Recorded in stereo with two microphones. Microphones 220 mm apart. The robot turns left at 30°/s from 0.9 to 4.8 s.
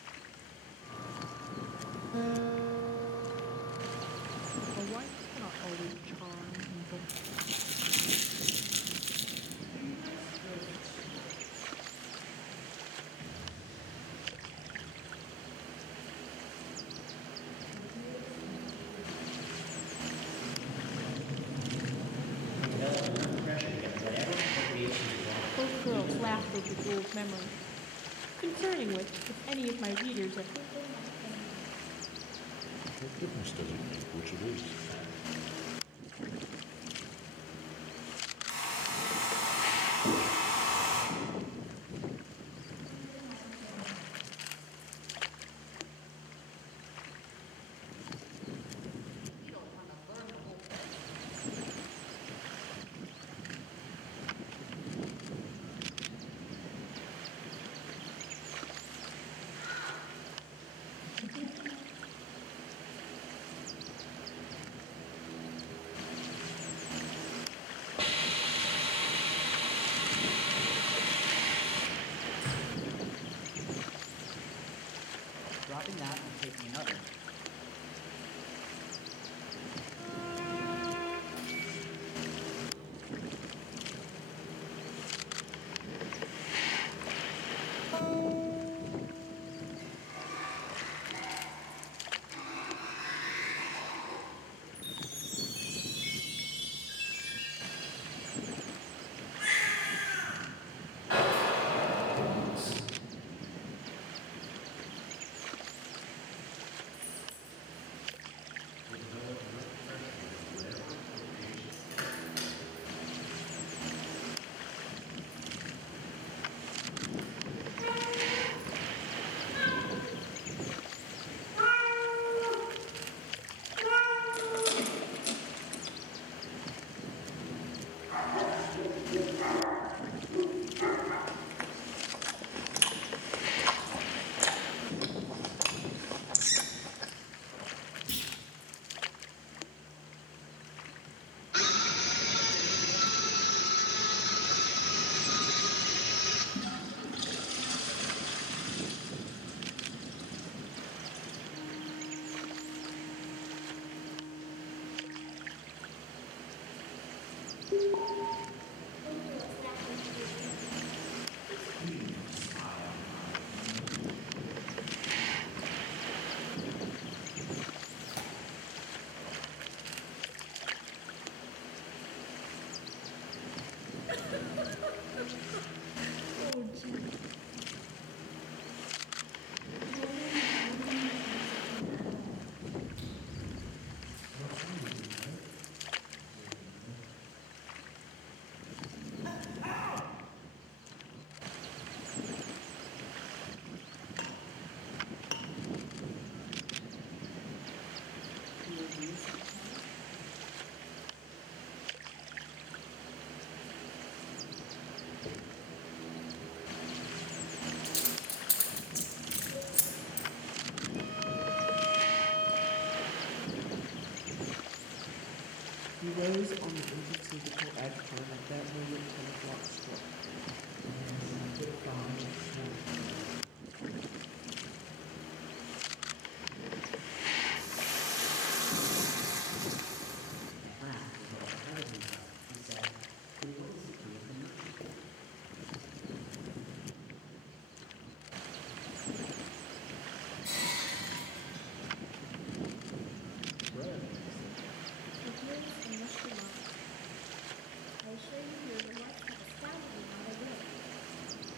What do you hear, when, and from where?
2.1 s a guitar: 10° right, 7 m; by 4.2 s 70° right, 7 m
4.8 s a woman speaking: 5° right (ahead or behind), 0.6 m
7.1 s crumpling: 30° right (ahead or behind), 0.5 m
9.7 s a woman speaking: 85° right, 5.5 m
13.2 s an explosion: 50° right (ahead or behind), 5 m
17.7 s a woman speaking: 85° right, 7 m
20.4 s breathing: 65° right (ahead or behind), 3.5 m
22.6 s a man speaking: 40° right (ahead or behind), 2.5 m
25.6 s a woman speaking: 5° left (ahead or behind), 0.9 m
30.5 s a woman speaking: 35° right (ahead or behind), 2.5 m
33.0 s a man speaking: 30° left (ahead or behind), 0.6 m
34.9 s tapping: 50° right (ahead or behind), 3.5 m
38.5 s a hair dryer: 65° right (ahead or behind), 3 m
40.0 s writing: 75° right (ahead or behind), 6 m
42.9 s a woman speaking: 85° right, 7 m
49.4 s a woman speaking: 75° left (ahead or behind), 1.7 m
59.5 s a shout: 55° right (ahead or behind), 3 m
61.0 s a giggle: 75° right (ahead or behind), 3.5 m
68.0 s a hiss: 25° right (ahead or behind), 1.0 m
72.4 s a door slam: 70° right (ahead or behind), 5 m
75.7 s a man speaking: centre (ahead or behind), 1.1 m
80.0 s a violin: 10° left (ahead or behind), 1.5 m
81.3 s a microwave: 20° right (ahead or behind), 2.5 m
87.9 s a guitar: 20° left (ahead or behind), 1.4 m
89.8 s a sliding door: 50° right (ahead or behind), 4 m
94.8 s a chime: 80° right, 5 m
99.4 s a baby crying: 80° right, 5 m
101.1 s a drill: 80° right, 6 m
106.9 s keys jangling: 65° right (ahead or behind), 5 m
108.9 s a man speaking: 85° right, 6 m
111.7 s crushing: 50° right (ahead or behind), 4 m
117.8 s a cat meowing: 50° right (ahead or behind), 3.5 m
124.3 s a rattle: 55° left (ahead or behind), 1.1 m
128.1 s a dog barking: 65° right (ahead or behind), 4 m
131.3 s chewing: 10° right (ahead or behind), 0.7 m
138.1 s a clunk: 65° left (ahead or behind), 1.9 m
141.5 s a scream: 50° left (ahead or behind), 1.1 m
146.6 s a toilet flushing: 70° left (ahead or behind), 1.6 m
151.5 s a flute: 35° left (ahead or behind), 0.7 m
157.7 s an alarm: 30° right (ahead or behind), 1.3 m
159.0 s a woman speaking: 35° right (ahead or behind), 3.5 m
161.8 s a man speaking: 85° right, 7.5 m
168.0 s tearing paper: 50° right (ahead or behind), 1.1 m
174.1 s a giggle: 50° right (ahead or behind), 0.6 m
179.8 s a woman speaking: 80° right, 4.5 m
182.7 s chewing: 35° right (ahead or behind), 3.5 m
184.3 s a man speaking: 75° right (ahead or behind), 6.5 m
188.9 s laughter: 60° right (ahead or behind), 1.5 m
194.2 s a clink: 55° left (ahead or behind), 0.6 m
198.6 s a woman speaking: 45° right (ahead or behind), 1.7 m
205.2 s a dropped coin: 45° left (ahead or behind), 1.5 m
209.5 s a cowbell: 55° right (ahead or behind), 3.5 m
210.9 s a violin: 40° right (ahead or behind), 3.5 m
216.0 s a woman speaking: 40° right (ahead or behind), 0.9 m
220.9 s a woman speaking: 55° right (ahead or behind), 1.2 m
227.6 s frying: 15° right (ahead or behind), 0.8 m
230.6 s a man speaking: 75° right (ahead or behind), 1.6 m
234.8 s writing: 45° left (ahead or behind), 2 m
240.4 s breaking glass: 50° right (ahead or behind), 5 m
243.7 s a man speaking: 20° left (ahead or behind), 1.8 m
245.2 s a woman speaking: 55° right (ahead or behind), 0.9 m